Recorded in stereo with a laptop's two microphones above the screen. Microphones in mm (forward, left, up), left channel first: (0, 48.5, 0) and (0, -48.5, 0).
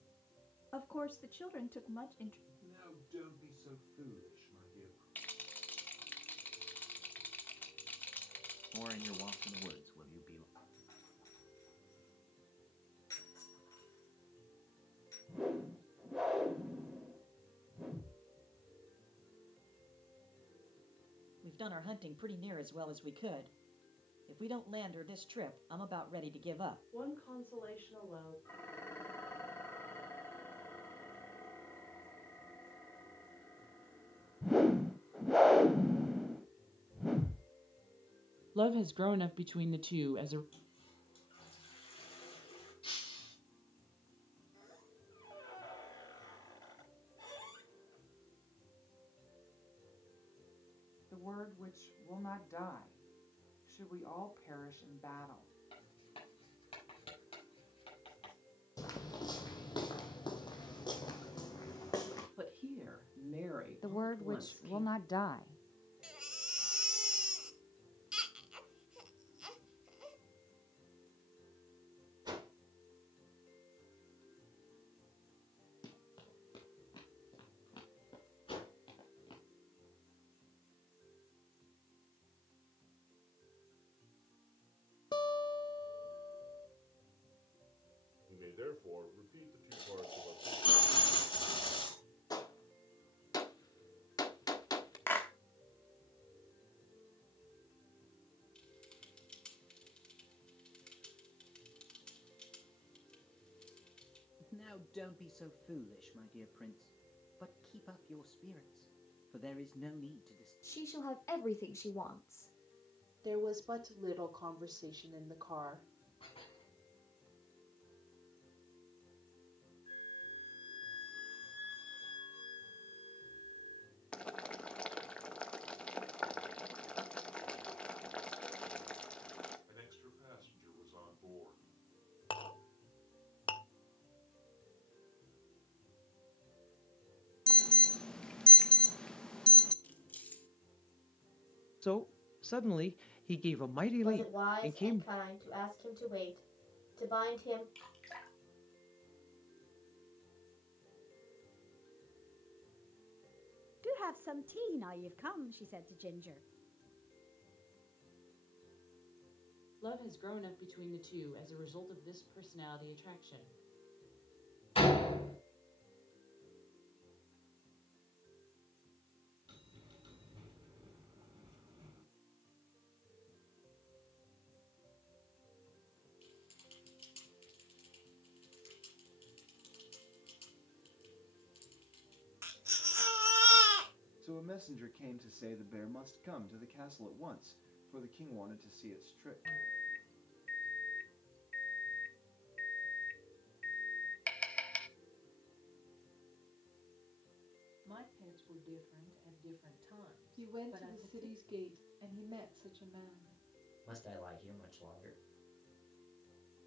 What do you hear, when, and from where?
0.7 s a woman speaking: 20° left (ahead or behind), 1.4 m
2.5 s a man speaking: 40° right (ahead or behind), 2 m
5.2 s a rattle: 20° left (ahead or behind), 0.9 m
8.7 s a man speaking: 20° left (ahead or behind), 1.0 m
10.6 s a doorbell: 35° left (ahead or behind), 7 m
15.3 s a whoosh: 5° right (ahead or behind), 2.5 m
21.4 s a man speaking: 60° right (ahead or behind), 1.1 m
26.9 s a woman speaking: 20° left (ahead or behind), 3 m
28.4 s dishes clattering: 25° left (ahead or behind), 1.4 m
34.4 s a whoosh: centre (ahead or behind), 0.9 m
38.5 s a woman speaking: 65° right (ahead or behind), 0.7 m
40.5 s a toilet flushing: 80° left, 3.5 m
42.8 s breaking glass: 75° left (ahead or behind), 4.5 m
44.5 s a squeak: 45° left (ahead or behind), 8 m
51.1 s a woman speaking: 30° left (ahead or behind), 1.6 m
55.7 s writing: 80° left, 5 m
58.8 s footsteps: 40° left (ahead or behind), 1.4 m
62.4 s a woman speaking: 15° right (ahead or behind), 1.6 m
63.8 s a woman speaking: 45° left (ahead or behind), 0.6 m
66.0 s a baby crying: 10° right (ahead or behind), 1.3 m
72.2 s a whoosh: 45° right (ahead or behind), 1.5 m
75.8 s running footsteps: 50° left (ahead or behind), 2.5 m; by 79.4 s 60° left (ahead or behind), 4.5 m
78.5 s a whoosh: 65° left (ahead or behind), 5 m
85.1 s a guitar: 50° left (ahead or behind), 0.7 m
88.3 s a man speaking: 40° right (ahead or behind), 2.5 m
89.7 s a dropped coin: 65° left (ahead or behind), 5 m
92.3 s a gunshot: 40° left (ahead or behind), 1.2 m
95.1 s a clap: 25° left (ahead or behind), 1.3 m
98.5 s typing on a keyboard: 10° left (ahead or behind), 3 m
104.4 s a man speaking: 5° left (ahead or behind), 1.1 m
110.6 s a woman speaking: 30° left (ahead or behind), 1.4 m
113.2 s a woman speaking: 45° right (ahead or behind), 2.5 m
116.2 s dishes clattering: 90° left, 5.5 m
119.9 s a flute: 80° left, 5.5 m
124.1 s boiling: 10° left (ahead or behind), 1.1 m
129.7 s a man speaking: 40° right (ahead or behind), 3.5 m
132.3 s a clink: 65° left (ahead or behind), 0.5 m
137.5 s an alarm: 10° left (ahead or behind), 0.6 m
139.8 s keys jangling: 15° left (ahead or behind), 0.6 m
141.8 s a woman speaking: 10° left (ahead or behind), 0.6 m
144.0 s a woman speaking: 50° left (ahead or behind), 5 m
147.8 s dripping: 5° left (ahead or behind), 2.5 m
153.8 s a woman speaking: 20° right (ahead or behind), 0.7 m
159.8 s a woman speaking: 50° left (ahead or behind), 2.5 m
164.8 s a door slam: 85° left, 4.5 m
169.5 s a bell: 55° right (ahead or behind), 3 m
176.2 s typing on a keyboard: 80° left, 4 m
182.4 s a baby crying: 25° right (ahead or behind), 1.2 m
184.2 s a man speaking: 15° right (ahead or behind), 1.5 m
189.4 s a microwave: 15° left (ahead or behind), 0.8 m
194.3 s tapping: 15° left (ahead or behind), 0.8 m
197.8 s a woman speaking: 65° right (ahead or behind), 2.5 m
200.4 s a woman speaking: 55° right (ahead or behind), 1.9 m
203.9 s a man speaking: centre (ahead or behind), 3.5 m